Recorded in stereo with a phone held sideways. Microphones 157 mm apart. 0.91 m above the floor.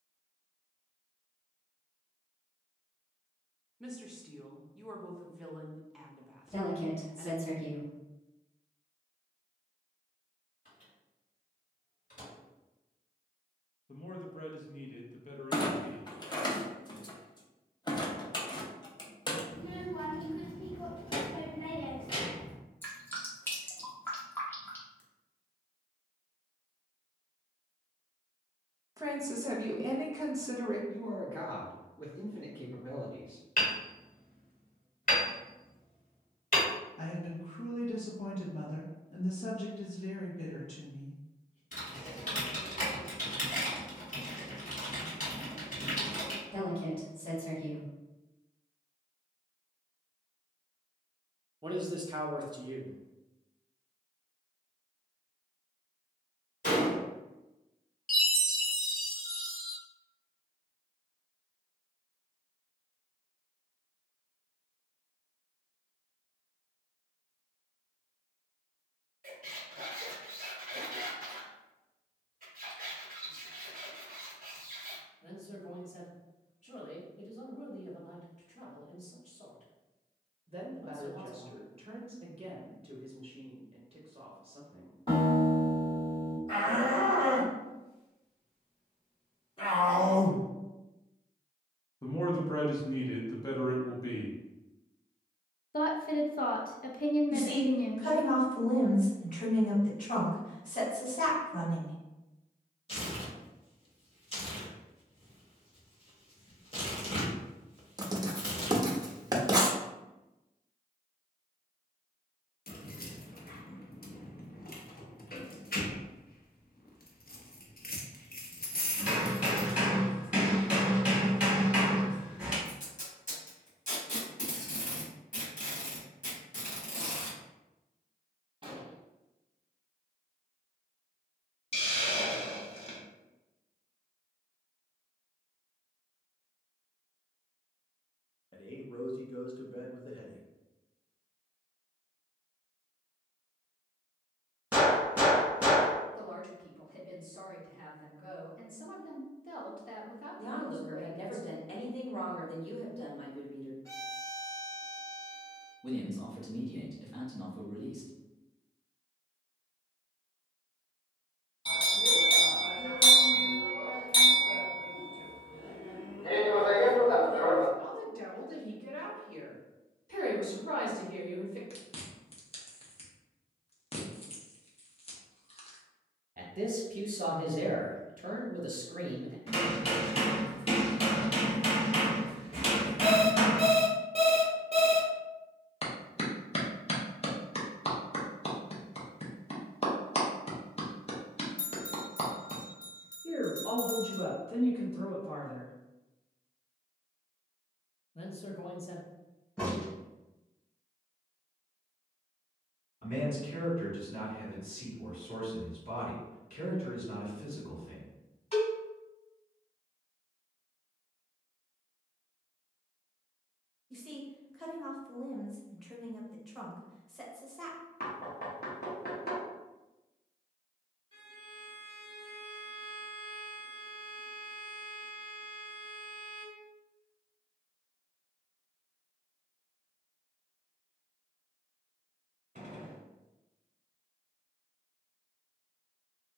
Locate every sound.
3.8 s a woman speaking: 5° right (ahead or behind), 0.7 m
6.5 s a woman speaking: 45° left (ahead or behind), 1.4 m
10.7 s a microwave: 60° left (ahead or behind), 1.9 m
13.9 s a man speaking: 55° left (ahead or behind), 0.6 m
15.5 s a clunk: 30° left (ahead or behind), 0.5 m
19.5 s a child speaking: 30° left (ahead or behind), 1.0 m
22.8 s dripping: 15° left (ahead or behind), 0.7 m
29.0 s a woman speaking: 20° right (ahead or behind), 0.7 m
30.9 s a man speaking: 15° left (ahead or behind), 1.7 m
33.6 s hammering: 65° left (ahead or behind), 1.2 m
37.0 s a woman speaking: 45° left (ahead or behind), 0.7 m
41.7 s typing on a keyboard: 55° left (ahead or behind), 1.2 m
46.5 s a woman speaking: 35° left (ahead or behind), 1.7 m
51.6 s a man speaking: 30° right (ahead or behind), 0.5 m
56.6 s a door slam: 60° left (ahead or behind), 1.7 m
58.1 s a chime: 60° left (ahead or behind), 1.3 m
69.2 s a squeak: 65° right (ahead or behind), 0.7 m
75.2 s a man speaking: 50° left (ahead or behind), 1.2 m
80.5 s a woman speaking: 40° right (ahead or behind), 0.7 m
85.1 s a guitar: 35° left (ahead or behind), 1.5 m
86.5 s a shout: 35° left (ahead or behind), 1.4 m
92.0 s a man speaking: 25° left (ahead or behind), 0.6 m
95.7 s a woman speaking: 65° left (ahead or behind), 0.5 m
97.3 s a woman speaking: 55° left (ahead or behind), 1.9 m
102.9 s tearing paper: 35° left (ahead or behind), 0.7 m
108.0 s writing: 25° right (ahead or behind), 0.5 m
112.7 s keys jangling: 70° left (ahead or behind), 0.6 m
119.0 s hammering: 10° right (ahead or behind), 1.0 m
122.7 s tape being pulled: 55° left (ahead or behind), 1.5 m
128.6 s an explosion: 35° right (ahead or behind), 0.8 m
131.7 s a hiss: 40° left (ahead or behind), 1.0 m
138.5 s a man speaking: 35° left (ahead or behind), 0.6 m
144.7 s a gunshot: 10° right (ahead or behind), 1.3 m
146.2 s a woman speaking: 60° left (ahead or behind), 1.2 m
150.4 s a woman speaking: 40° left (ahead or behind), 1.1 m
153.8 s a violin: 20° left (ahead or behind), 0.9 m
155.8 s a man speaking: centre (ahead or behind), 1.4 m
161.7 s a bell: 35° left (ahead or behind), 0.6 m
167.8 s a woman speaking: 60° left (ahead or behind), 1.5 m
170.1 s a woman speaking: 60° left (ahead or behind), 1.5 m
171.7 s chewing: 40° left (ahead or behind), 0.7 m
176.4 s a man speaking: 60° right (ahead or behind), 0.8 m
179.5 s hammering: 40° left (ahead or behind), 0.8 m
183.0 s an alarm clock: 40° right (ahead or behind), 0.6 m
185.8 s a clap: 40° left (ahead or behind), 0.6 m
191.6 s a bell: 10° left (ahead or behind), 1.3 m
193.2 s a woman speaking: 40° left (ahead or behind), 1.7 m
198.2 s a man speaking: 40° left (ahead or behind), 0.6 m
199.6 s a crack: 5° left (ahead or behind), 1.3 m
203.0 s a man speaking: 50° left (ahead or behind), 1.9 m
208.5 s a cowbell: 50° left (ahead or behind), 1.8 m
213.9 s a woman speaking: centre (ahead or behind), 1.0 m
218.0 s knocking: 80° left, 1.0 m
221.1 s a violin: 30° left (ahead or behind), 1.3 m
232.6 s a gunshot: 55° right (ahead or behind), 1.0 m